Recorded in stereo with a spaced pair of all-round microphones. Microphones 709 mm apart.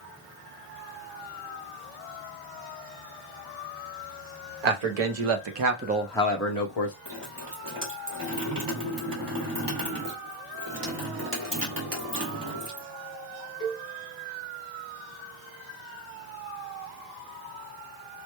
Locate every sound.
4.6 s a man speaking: 65° right (ahead or behind), 0.9 m; by 7.0 s 45° left (ahead or behind), 0.7 m
7.0 s dripping: 30° right (ahead or behind), 1.2 m
13.6 s a cowbell: 35° left (ahead or behind), 0.9 m